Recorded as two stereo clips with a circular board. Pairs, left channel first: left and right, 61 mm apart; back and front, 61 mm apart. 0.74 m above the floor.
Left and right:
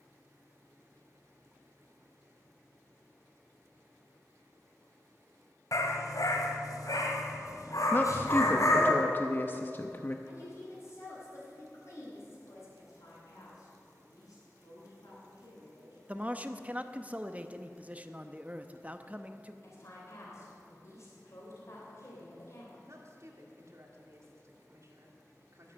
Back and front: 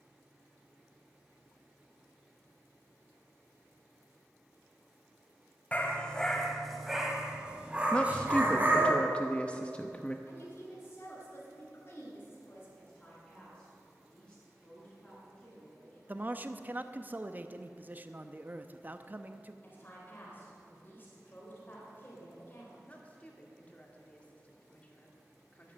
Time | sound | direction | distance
5.7 | a dog barking | 110° left | 1.8 m
7.9 | a woman speaking | 120° left | 0.8 m
10.3 | a woman speaking | 125° left | 4.5 m
12.8 | a woman speaking | 100° left | 6.5 m
16.1 | a man speaking | 40° right | 0.7 m
19.6 | a woman speaking | 125° left | 3.5 m
22.9 | a woman speaking | 115° right | 2.5 m